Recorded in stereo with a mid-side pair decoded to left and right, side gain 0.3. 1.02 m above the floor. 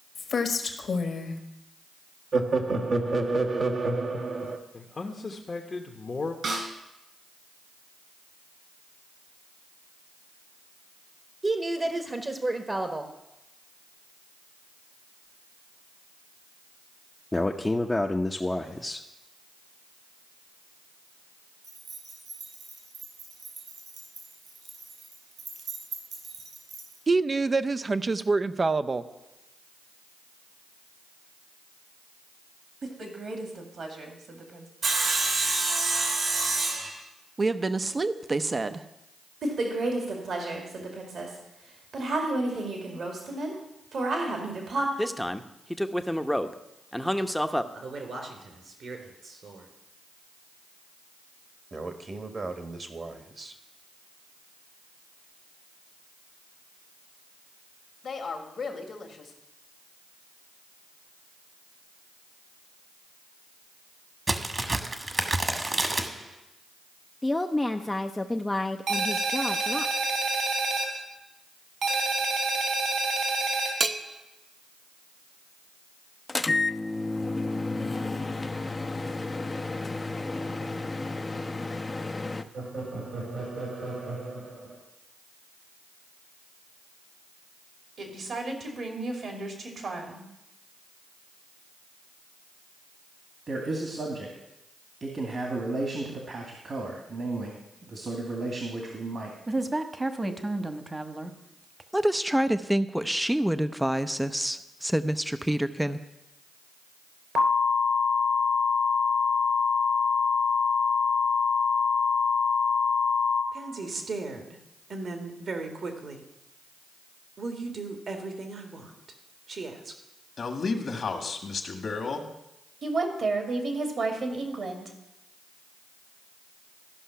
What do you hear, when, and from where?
0.1 s a woman speaking: 65° left, 1.5 m
2.3 s laughter: 70° right, 1.5 m
4.7 s a man speaking: 45° left, 1.0 m
6.4 s a snare drum: 65° right, 3.5 m
11.4 s a woman speaking: 30° right, 1.2 m
17.3 s a man speaking: 20° left, 0.7 m
21.6 s keys jangling: 70° right, 4.5 m
27.1 s a woman speaking: 35° right, 0.5 m
32.8 s a woman speaking: 60° right, 2.5 m
34.8 s sawing: 65° right, 2.5 m
37.4 s a woman speaking: 35° right, 0.7 m
39.4 s a woman speaking: 65° right, 2.5 m
45.0 s a man speaking: 5° left, 0.8 m
47.7 s a man speaking: 65° right, 3.5 m
51.7 s a man speaking: 45° right, 1.5 m
58.0 s a woman speaking: 65° left, 1.7 m
64.3 s a crack: 30° right, 1.4 m
67.2 s a woman speaking: 20° left, 0.6 m
68.9 s a ringtone: 70° right, 3 m
73.8 s a bell: 40° right, 0.7 m
76.3 s a microwave: 35° left, 0.6 m
82.5 s laughter: 70° right, 3 m
88.0 s a woman speaking: 70° right, 2.5 m
93.5 s a man speaking: 55° right, 2 m
99.5 s a woman speaking: 25° right, 1.2 m
101.9 s a woman speaking: 5° right, 0.5 m
107.3 s an alarm: 65° right, 3.5 m
113.5 s a woman speaking: 60° right, 1.8 m
120.4 s a man speaking: 65° left, 1.7 m
122.8 s a woman speaking: 60° right, 2.5 m